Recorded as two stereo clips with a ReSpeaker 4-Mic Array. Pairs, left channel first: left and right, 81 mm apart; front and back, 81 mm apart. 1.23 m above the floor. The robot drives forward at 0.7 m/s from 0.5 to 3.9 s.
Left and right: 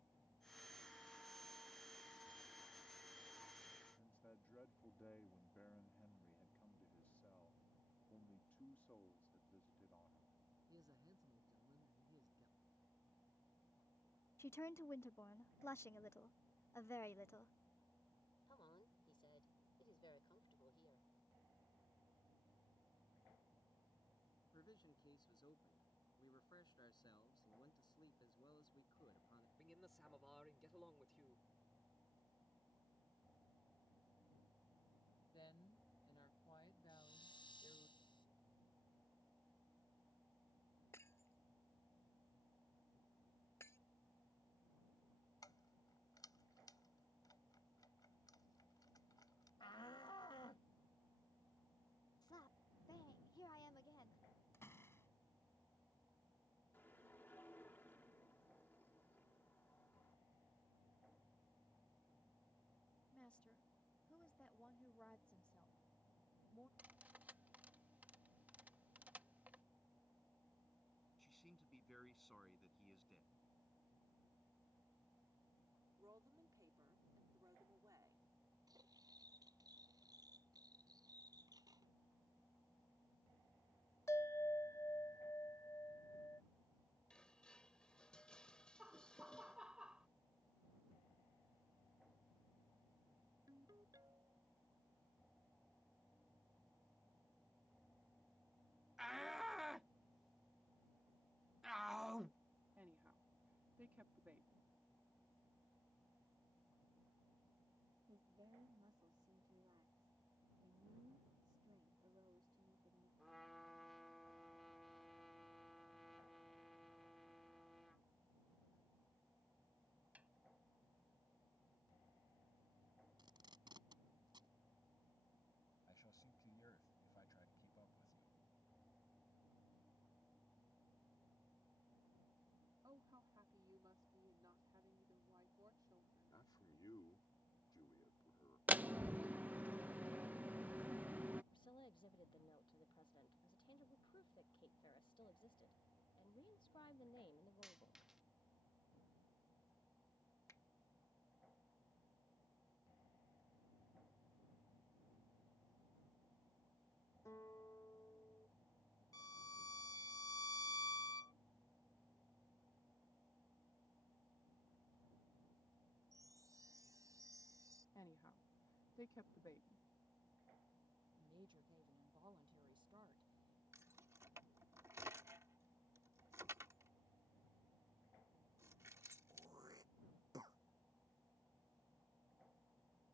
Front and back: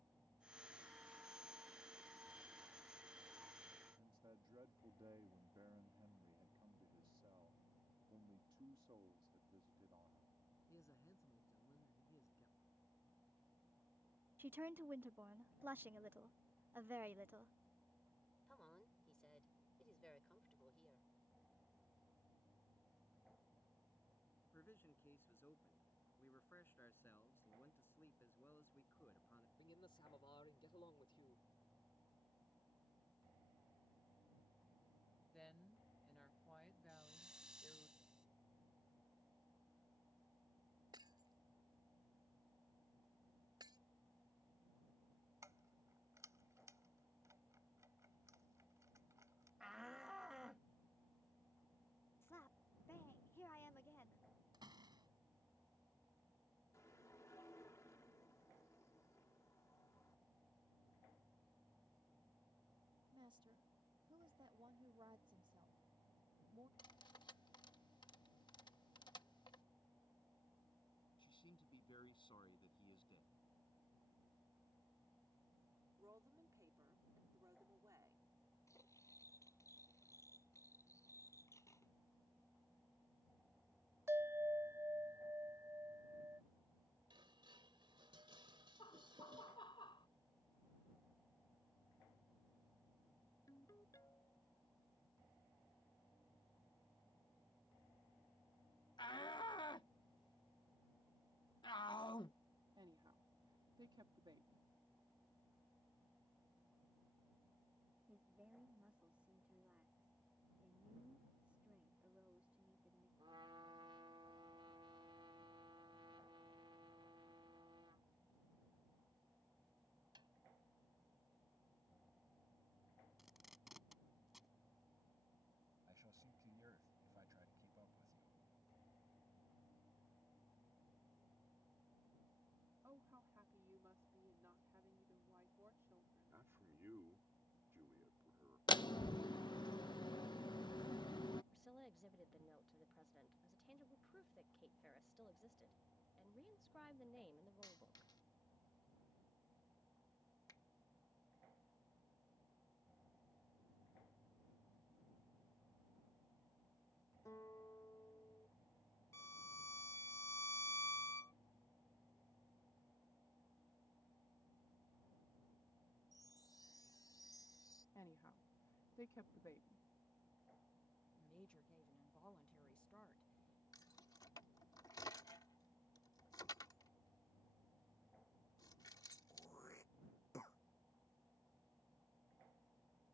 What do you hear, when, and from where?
4.0 s a man speaking: 160° left
10.7 s a man speaking: 50° right
14.4 s a woman speaking: 130° left
18.5 s a woman speaking: 80° left
24.4 s a man speaking: 65° left
29.6 s a man speaking: straight ahead
35.3 s a woman speaking: 85° left
36.9 s a hiss: 100° left
40.9 s breaking glass: 150° left
45.4 s keys jangling: 130° left
49.6 s a shout: 100° left
52.2 s a woman speaking: 60° left
54.5 s a door slam: 150° left
56.7 s a whoosh: 35° left
63.1 s a woman speaking: 165° left
66.8 s cutlery clinking: 20° right
71.2 s a man speaking: straight ahead
76.0 s a woman speaking: 130° right
78.7 s cutlery clinking: 50° right
84.1 s a bell: 130° left
87.1 s dishes clattering: 170° left
88.8 s laughter: 10° right
93.5 s a ringtone: 45° right
99.0 s a shout: 5° right
102.8 s a woman speaking: 160° right
108.1 s a woman speaking: 105° right
113.2 s a trumpet: straight behind
120.2 s a snare drum: 160° right
123.2 s tape being pulled: 95° right
125.9 s a man speaking: 135° left
132.8 s a woman speaking: 125° right
136.3 s a man speaking: 120° left
138.7 s a door slam: 20° right
141.5 s a woman speaking: 90° left
147.6 s a dropped coin: 5° right
150.5 s a finger snap: 40° left
157.2 s a guitar: 45° left
159.1 s a violin: 55° left
166.1 s a chime: 45° right
167.9 s a woman speaking: 50° left
171.2 s a woman speaking: 75° right
173.7 s keys jangling: 35° right
179.3 s throat clearing: 50° right